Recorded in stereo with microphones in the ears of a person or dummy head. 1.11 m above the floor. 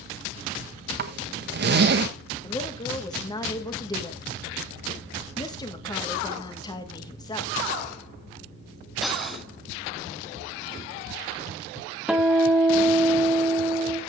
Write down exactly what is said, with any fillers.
The little girl was not able to do it. Mister Macaulay then untied me himself.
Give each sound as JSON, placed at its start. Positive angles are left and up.
{"t": 1.0, "sound": "a zipper", "side_deg": -50, "distance_m": 1.4}
{"t": 2.4, "sound": "a woman speaking", "side_deg": 20, "distance_m": 1.5}
{"t": 9.0, "sound": "cutlery clinking", "side_deg": 0, "distance_m": 0.7}
{"t": 12.1, "sound": "a guitar", "side_deg": -5, "distance_m": 1.3}